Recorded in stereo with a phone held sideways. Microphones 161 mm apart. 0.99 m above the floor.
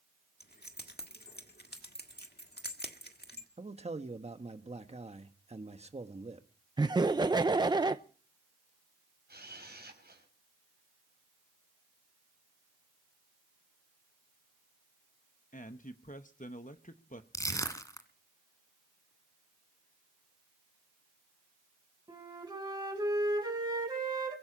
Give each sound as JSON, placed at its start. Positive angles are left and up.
{"t": 0.4, "sound": "keys jangling", "side_deg": 85, "distance_m": 1.5}
{"t": 3.6, "sound": "a man speaking", "side_deg": -40, "distance_m": 1.1}
{"t": 6.8, "sound": "laughter", "side_deg": -25, "distance_m": 0.6}
{"t": 9.3, "sound": "a camera shutter", "side_deg": -90, "distance_m": 4.5}
{"t": 15.5, "sound": "a man speaking", "side_deg": 55, "distance_m": 0.9}
{"t": 17.3, "sound": "crushing", "side_deg": 20, "distance_m": 1.5}
{"t": 22.1, "sound": "a flute", "side_deg": -25, "distance_m": 4.0}